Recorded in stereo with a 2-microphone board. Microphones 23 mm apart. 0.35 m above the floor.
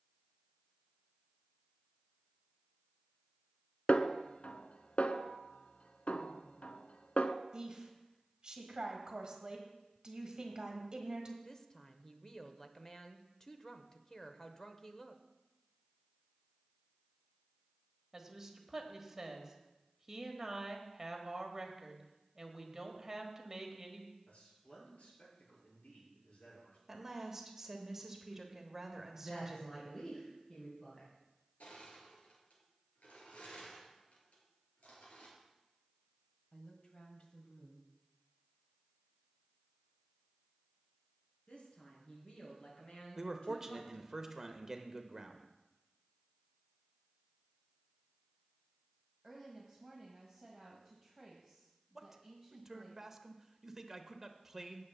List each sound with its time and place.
3.9 s a snare drum: 70° left (ahead or behind), 0.5 m
7.5 s a woman speaking: 30° right (ahead or behind), 1.8 m
11.4 s a woman speaking: 25° left (ahead or behind), 0.9 m
18.1 s a woman speaking: 15° right (ahead or behind), 1.4 m
24.3 s a man speaking: 60° left (ahead or behind), 6 m
26.9 s a woman speaking: 15° right (ahead or behind), 1.4 m
29.2 s a woman speaking: 25° left (ahead or behind), 3 m
31.6 s crushing: 80° left, 4 m
36.5 s a woman speaking: 50° left (ahead or behind), 2 m
41.5 s a woman speaking: 55° left (ahead or behind), 4.5 m
43.2 s a man speaking: 20° right (ahead or behind), 0.9 m
49.2 s a woman speaking: centre (ahead or behind), 1.5 m
52.0 s a man speaking: 15° right (ahead or behind), 0.9 m